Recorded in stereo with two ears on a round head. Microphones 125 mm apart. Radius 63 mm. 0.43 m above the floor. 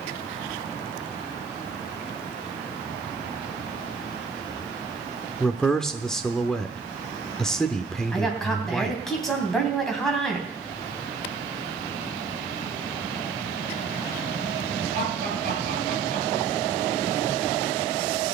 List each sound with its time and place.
5.4 s a man speaking: 5° left (ahead or behind), 0.8 m
8.1 s a woman speaking: 5° left (ahead or behind), 3 m
14.9 s laughter: 50° right (ahead or behind), 8.5 m